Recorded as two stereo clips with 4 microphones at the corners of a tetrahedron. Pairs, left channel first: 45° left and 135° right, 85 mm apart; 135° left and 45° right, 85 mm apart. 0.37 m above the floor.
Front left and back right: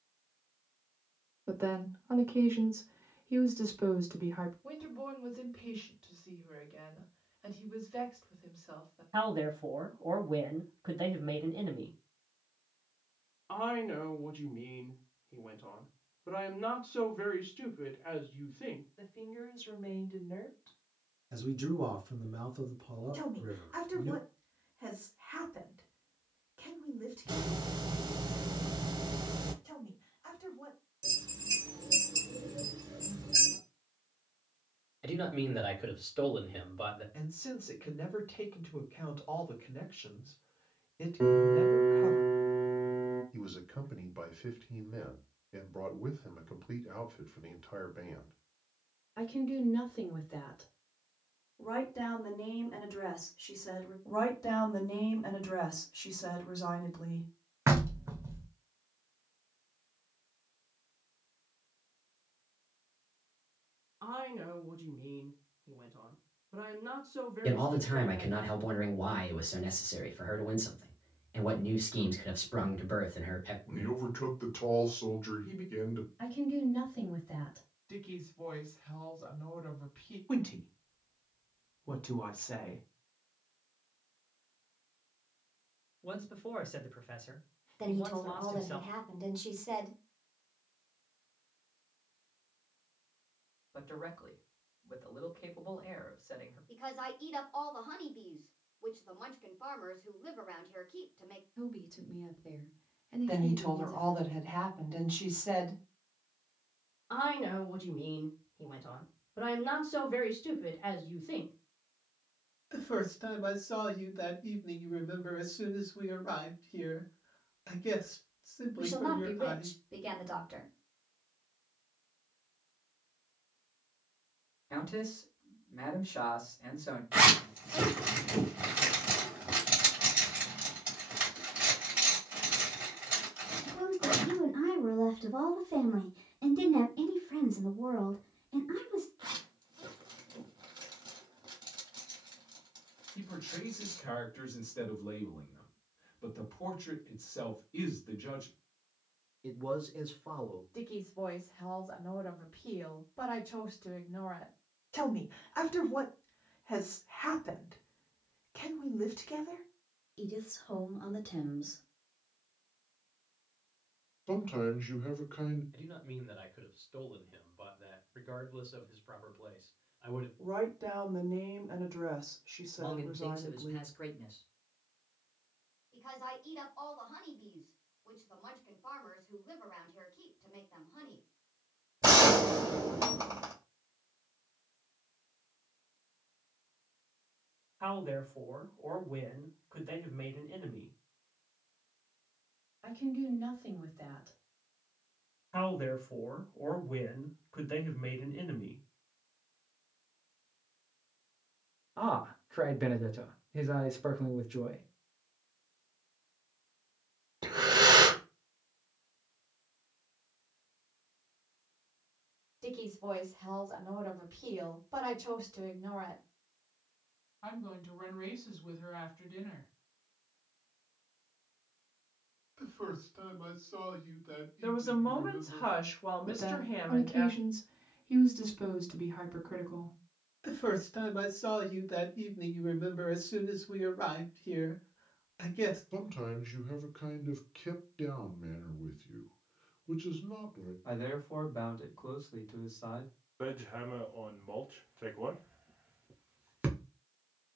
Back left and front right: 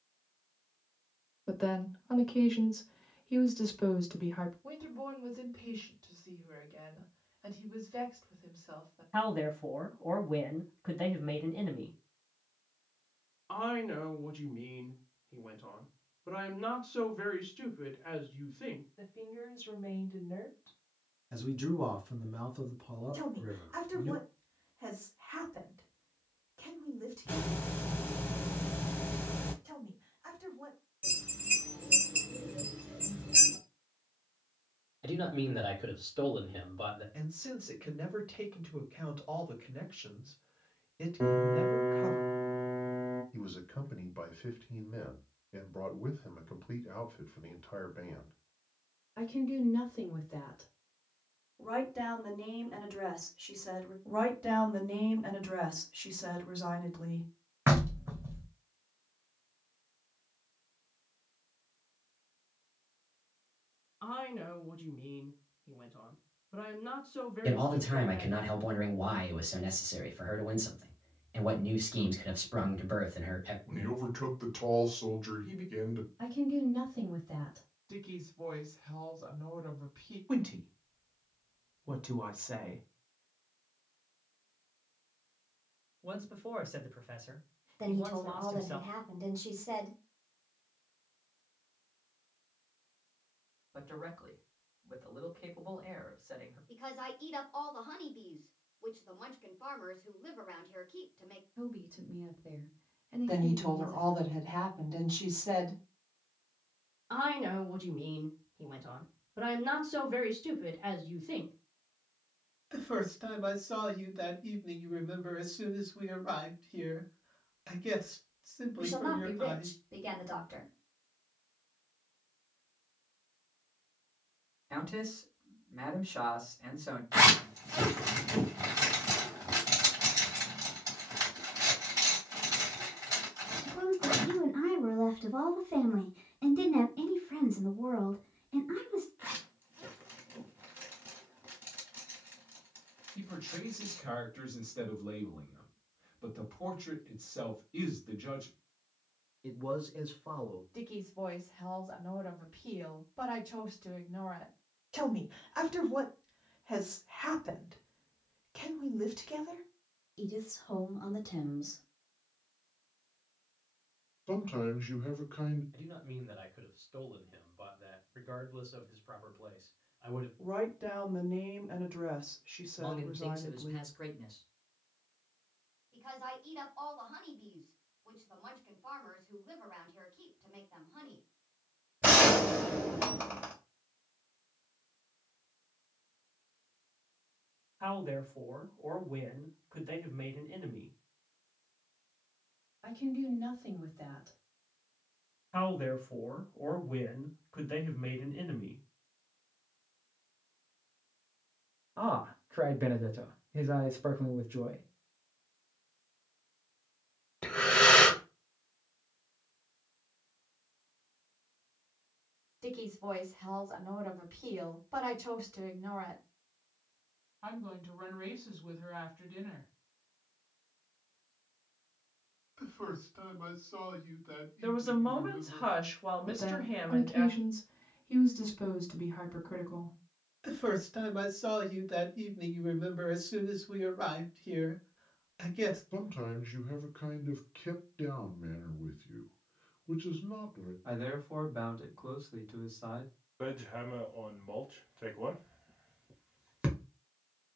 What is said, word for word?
But then, on occasions, he was disposed to be hyper. Winterbourne was impatient to see her again, and he was vexed with himself that. How, therefore, or when, could they have made an enemy? I know what you mean, he went on, but I am not so very stupid as you think. The fingers remained inert. As we drew off from the mouth of the Paula Tell me, River. After no- what has happened, can we live together? Tell me, after what... I do not mean that I could have stolen him, but that... And since it can never take into account all the connections, it can never cover... He was accompanied by fifteen men, and brought with him a complete outfit for the entire band. I can do nothing with that. Write down the name and address, she said. Re- Write down the name and address, she said resignedly. I know what you mean, he went on, but I am not so very... Yet all the time I could not help wondering why it was so necessary for her to win something, and what new schemes could have sprung to birth in her pep... When he overtook the tall soldier, he began to... I can do nothing with that. Dickie's voice held a note of appeal. Quinty, what do I say? Once before, said the professor. Then he, he told her all himself. That had happened, and she said... But directly, with a little capable air of setting her... Because I eat up all the honeybees, which the Munchkin farmers who live around here keep to make... Toby took me up there, and they Then he told her all that had happened, and she said... I know what you mean, he went on, but I am not so very stupid as you think. The first time I saw you that evening, you remember, as soon as we arrived here, I guess simply from your eyes... We shall not be rich, began the doctor. Countess, Madame Chas, and Sonia... Suppose that you and I were left of all the family, and didn't have any friends in the world, and I was... He portrays his characters instead of labeling them, but the portrait itself is the judgment. It was as follows. Dickie's voice held a note of appeal, but I chose to ignore it. Tell me, after what has happened, can we live together? Edith's home on the Thames. Sometimes you have a kind... I do not mean that I could have stolen him, but that, regardless of his proper place, I would have... Write down the name and address, she said resignedly. Mongan thinks of his past greatness. Because I eat up all the honeybees, which the Munchkin farmers who live around here keep to make them honey. How, therefore, or when, could they have made an enemy? I can do nothing with that. How, therefore, or when, could they have made an enemy? Ah, cried Benedetto, his eyes sparkling with joy. Dickie's voice held a note of appeal, but I chose to ignore it. I'm going to run races with her after dinner. The first time I saw you that evening, there was a moment's hush while Mister Hammond... On occasions, he was disposed to be hypercritical. The first time I saw you that evening, you remember, as soon as we arrived here, I guess... Sometimes you have a kind of kept-down manner with you, which is not like... I therefore bounded closely to his side. Sledgehammer on mulch, take one.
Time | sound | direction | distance
1.5 | a woman speaking | 140° right | 0.8 m
4.6 | a woman speaking | 55° right | 1.9 m
9.1 | a man speaking | 110° right | 1.6 m
13.5 | a woman speaking | 65° left | 0.9 m
19.0 | a woman speaking | 90° left | 1.4 m
21.3 | a man speaking | 115° right | 1.8 m
23.1 | a woman speaking | 80° right | 1.5 m
27.2 | a hiss | 160° right | 0.6 m
29.6 | a woman speaking | 5° left | 2.0 m
31.0 | a bell | 115° right | 0.8 m
35.0 | a man speaking | 45° right | 1.8 m
37.1 | a man speaking | 10° left | 1.2 m
41.2 | a piano | 75° right | 0.7 m
43.3 | a man speaking | 160° left | 0.8 m
49.2 | a woman speaking | 90° left | 1.0 m
51.6 | a woman speaking | 35° left | 1.5 m
54.0 | a woman speaking | 20° left | 1.9 m
57.7 | knocking | 90° right | 0.7 m
64.0 | a woman speaking | 155° right | 1.0 m
67.4 | a man speaking | 5° left | 1.6 m
73.7 | a man speaking | 40° left | 1.2 m
76.2 | a woman speaking | 25° right | 2 m
77.9 | a woman speaking | 25° right | 2 m
80.3 | a woman speaking | straight ahead | 0.9 m
86.0 | a man speaking | 10° right | 0.8 m
87.8 | a woman speaking | 55° right | 1.4 m
93.7 | a man speaking | 10° left | 1.9 m
96.7 | a woman speaking | 85° left | 0.9 m
101.6 | a woman speaking | 30° right | 0.8 m
103.3 | a woman speaking | 65° right | 1.6 m
107.1 | a woman speaking | 5° right | 2.0 m
112.7 | a man speaking | 35° left | 1.2 m
118.8 | a woman speaking | 60° right | 1.5 m
124.7 | a man speaking | 15° left | 1.8 m
127.1 | a zipper | 65° right | 2 m
133.7 | a woman speaking | 105° right | 1.3 m
139.2 | a zipper | 110° right | 1.0 m
143.2 | a man speaking | 20° left | 1.5 m
149.4 | a man speaking | 90° right | 0.9 m
150.7 | a woman speaking | 15° left | 1.6 m
154.9 | a woman speaking | 30° left | 1.0 m
160.2 | a woman speaking | 100° left | 1.2 m
164.3 | a man speaking | 85° left | 1.1 m
165.7 | a man speaking | 75° right | 1.1 m
170.4 | a woman speaking | 110° right | 1.1 m
172.8 | a man speaking | 55° left | 0.9 m
175.9 | a woman speaking | 20° left | 2 m
182.0 | a gunshot | 105° right | 1.7 m
187.8 | a man speaking | 65° right | 1.8 m
192.8 | a woman speaking | 75° right | 1.5 m
195.5 | a man speaking | 75° left | 1.6 m
202.0 | a man speaking | 55° right | 0.8 m
207.4 | breathing | 150° right | 0.5 m
212.6 | a woman speaking | 85° right | 1.8 m
217.4 | a woman speaking | 15° left | 2 m
222.6 | a man speaking | 80° right | 2.0 m
224.6 | a woman speaking | 35° left | 1.0 m
226.3 | a woman speaking | 170° left | 1.4 m
230.4 | a man speaking | 35° left | 1.0 m
235.9 | a man speaking | 125° left | 1.0 m
240.8 | a man speaking | 10° left | 1.6 m
243.4 | hammering | 95° right | 0.7 m